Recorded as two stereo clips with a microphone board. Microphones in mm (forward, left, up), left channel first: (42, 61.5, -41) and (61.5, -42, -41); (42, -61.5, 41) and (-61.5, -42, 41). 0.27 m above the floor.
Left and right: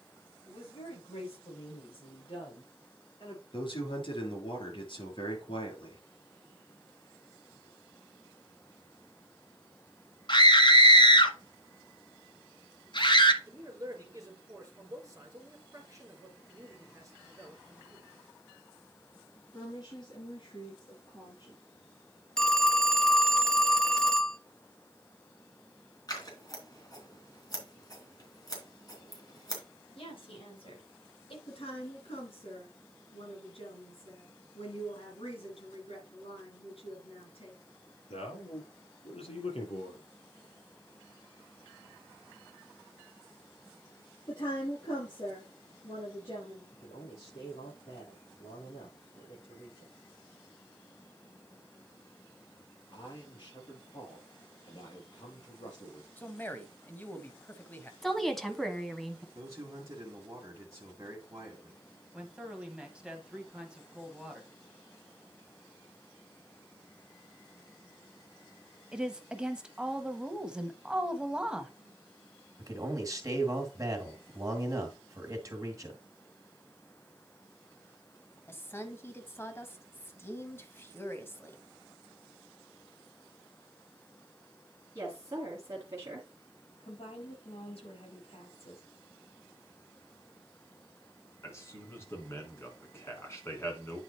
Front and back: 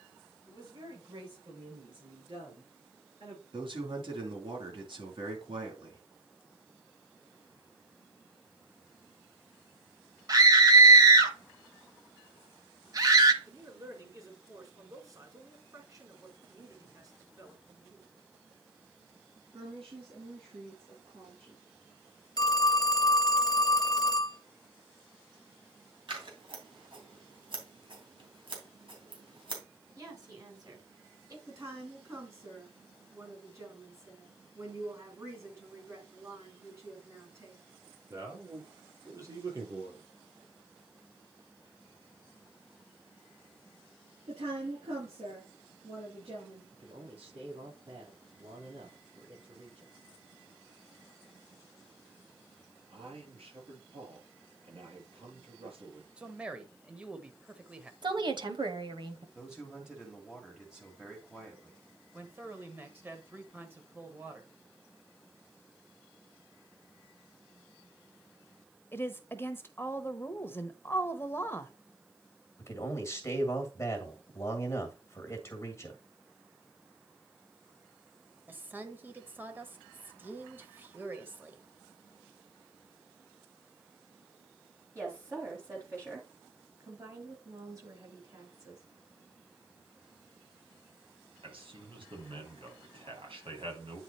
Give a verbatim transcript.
It was very gracefully and easily done. And a Those who hunted in the water did so very quietly. The mere learning is, of course, on both sides only a fraction of what the community has to develop and do. Blemishes and retreats of conscience. Yes, he answered. If the time will come, sir, one of the gentlemen said, when you will have reason to regret the line which you have now taken. Now? What is he looking for? The time will come, sir, one of the gentlemen. You can only stave off battle long enough for it to reach us. I am Shepherd Paul, and I have come to wrestle with you. So marry, and you will be perfectly happy. It's only a temporary arrangement. Those who hunted in the water did so very quietly. When thoroughly mixed, add three pints of cold water. It is against all the rules and all the law. We can only stave off battle long enough for it to reach us. The sun-heated sawdust steamed furiously. Yes, sir, said Fisher. Combined with lawns were heavy taxes. As soon as the men got the cash, they had no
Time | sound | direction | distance
0.5 | a woman speaking | 125° left | 6 m
3.5 | a man speaking | 135° left | 3 m
10.3 | a scream | 125° left | 1.6 m
13.4 | a man speaking | 135° right | 3 m
19.5 | a woman speaking | 145° left | 3 m
22.4 | a phone ringing | 20° left | 0.7 m
26.1 | scissors | 145° left | 3 m
29.9 | a woman speaking | 115° left | 3.5 m
31.5 | a woman speaking | 115° left | 4 m
38.1 | a man speaking | 115° left | 5 m
44.3 | a woman speaking | 145° left | 5.5 m
46.7 | a man speaking | 140° left | 7 m
52.9 | a man speaking | 145° left | 5 m
56.2 | a man speaking | 110° left | 0.9 m
58.0 | a woman speaking | 175° right | 1.2 m
59.4 | a man speaking | 110° right | 1.8 m
62.1 | a man speaking | 150° right | 1.6 m
68.9 | a woman speaking | 10° right | 0.9 m
72.6 | a man speaking | 55° right | 1.8 m
78.5 | a woman speaking | 125° left | 1.1 m
85.0 | a woman speaking | 130° right | 2 m
86.8 | a woman speaking | 120° left | 4.5 m
91.4 | a man speaking | 160° left | 3 m